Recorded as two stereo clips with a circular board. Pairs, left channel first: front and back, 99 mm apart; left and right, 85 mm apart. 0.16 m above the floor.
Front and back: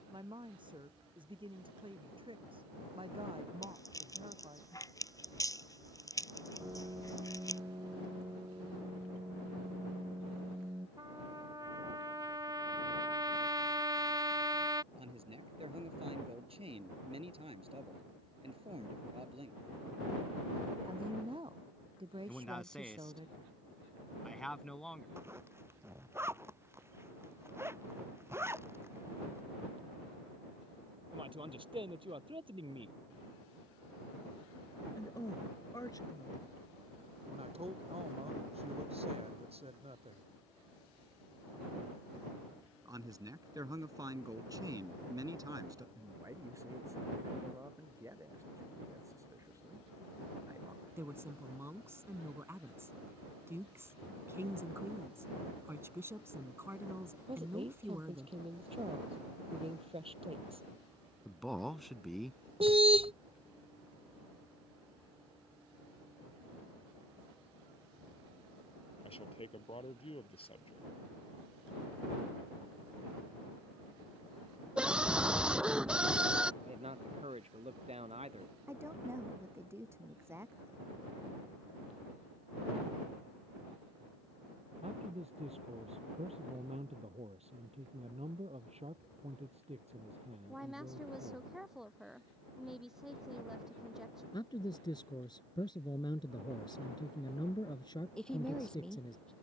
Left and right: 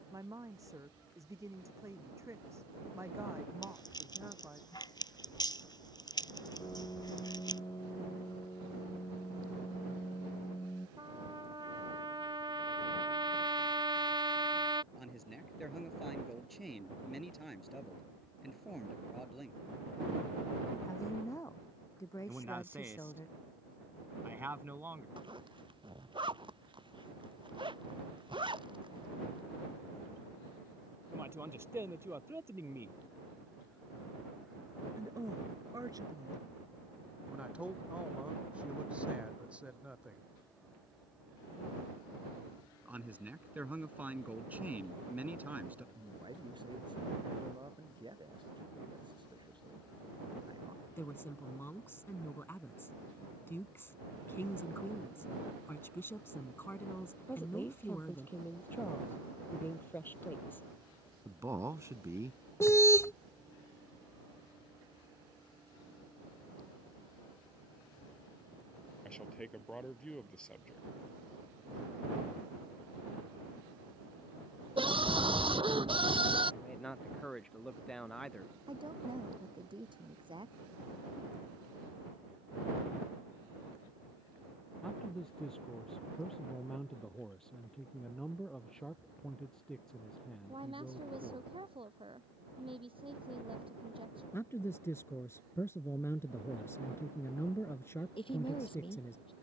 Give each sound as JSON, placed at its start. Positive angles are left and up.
{"t": 0.1, "sound": "a woman speaking", "azimuth_deg": -140}
{"t": 3.6, "sound": "a rattle", "azimuth_deg": 55}
{"t": 6.6, "sound": "a piano", "azimuth_deg": 130}
{"t": 11.0, "sound": "a trumpet", "azimuth_deg": -125}
{"t": 14.9, "sound": "a man speaking", "azimuth_deg": 180}
{"t": 20.9, "sound": "a woman speaking", "azimuth_deg": 145}
{"t": 22.3, "sound": "a man speaking", "azimuth_deg": -75}
{"t": 25.2, "sound": "a zipper", "azimuth_deg": -115}
{"t": 31.1, "sound": "a man speaking", "azimuth_deg": -150}
{"t": 35.0, "sound": "a woman speaking", "azimuth_deg": -50}
{"t": 37.3, "sound": "a man speaking", "azimuth_deg": -165}
{"t": 42.9, "sound": "a man speaking", "azimuth_deg": -150}
{"t": 46.0, "sound": "a man speaking", "azimuth_deg": -120}
{"t": 51.0, "sound": "a woman speaking", "azimuth_deg": 135}
{"t": 57.3, "sound": "a woman speaking", "azimuth_deg": 160}
{"t": 61.2, "sound": "a man speaking", "azimuth_deg": -90}
{"t": 62.6, "sound": "a car horn", "azimuth_deg": 150}
{"t": 69.0, "sound": "a man speaking", "azimuth_deg": 10}
{"t": 74.8, "sound": "a scream", "azimuth_deg": -100}
{"t": 76.6, "sound": "a man speaking", "azimuth_deg": 175}
{"t": 78.7, "sound": "a woman speaking", "azimuth_deg": -115}
{"t": 84.8, "sound": "a man speaking", "azimuth_deg": 175}
{"t": 90.5, "sound": "a woman speaking", "azimuth_deg": -95}
{"t": 94.3, "sound": "a man speaking", "azimuth_deg": 35}
{"t": 98.2, "sound": "a woman speaking", "azimuth_deg": 80}